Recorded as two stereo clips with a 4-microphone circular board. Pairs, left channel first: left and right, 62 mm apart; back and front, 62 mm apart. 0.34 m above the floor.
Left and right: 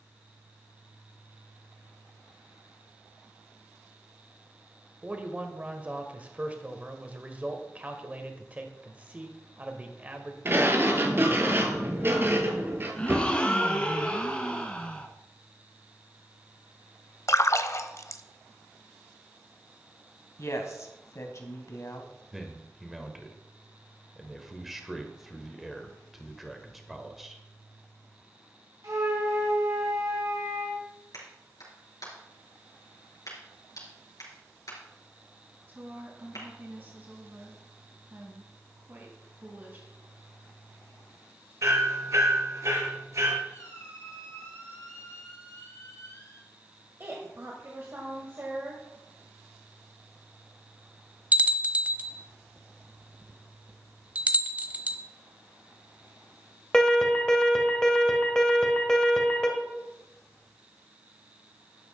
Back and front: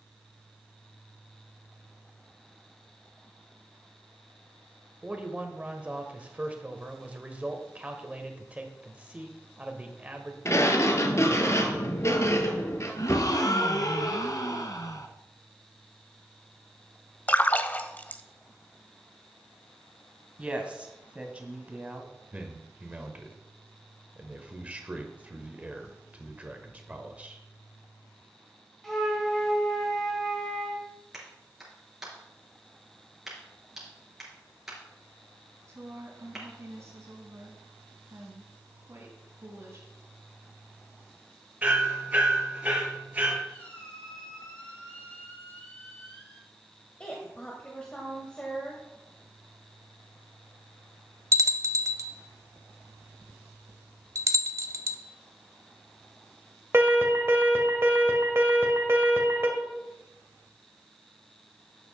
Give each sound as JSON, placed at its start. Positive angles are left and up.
{"t": 5.0, "sound": "a man speaking", "azimuth_deg": -50, "distance_m": 1.5}
{"t": 10.4, "sound": "a sliding door", "azimuth_deg": -140, "distance_m": 1.3}
{"t": 13.0, "sound": "a gasp", "azimuth_deg": 160, "distance_m": 1.4}
{"t": 17.3, "sound": "a splash", "azimuth_deg": 120, "distance_m": 0.6}
{"t": 20.4, "sound": "a woman speaking", "azimuth_deg": 65, "distance_m": 2.0}
{"t": 22.3, "sound": "a man speaking", "azimuth_deg": -10, "distance_m": 1.5}
{"t": 28.8, "sound": "a flute", "azimuth_deg": -100, "distance_m": 2.5}
{"t": 31.1, "sound": "a clap", "azimuth_deg": 80, "distance_m": 4.5}
{"t": 35.7, "sound": "a woman speaking", "azimuth_deg": -40, "distance_m": 3.5}
{"t": 41.6, "sound": "hammering", "azimuth_deg": -65, "distance_m": 6.0}
{"t": 43.5, "sound": "a squeak", "azimuth_deg": 115, "distance_m": 3.5}
{"t": 47.0, "sound": "a woman speaking", "azimuth_deg": -115, "distance_m": 1.9}
{"t": 51.3, "sound": "a bell", "azimuth_deg": -30, "distance_m": 0.8}
{"t": 56.7, "sound": "an alarm", "azimuth_deg": 20, "distance_m": 1.9}